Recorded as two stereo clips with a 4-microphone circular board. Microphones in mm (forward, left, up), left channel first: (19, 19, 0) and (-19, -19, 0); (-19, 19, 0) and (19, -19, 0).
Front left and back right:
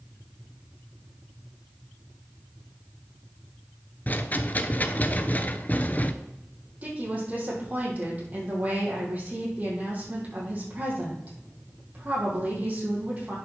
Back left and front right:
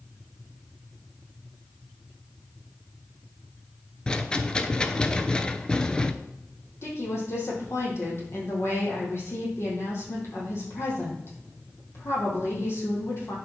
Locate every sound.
4.1 s a rattle: 75° left, 0.6 m
6.8 s a woman speaking: 170° left, 3.5 m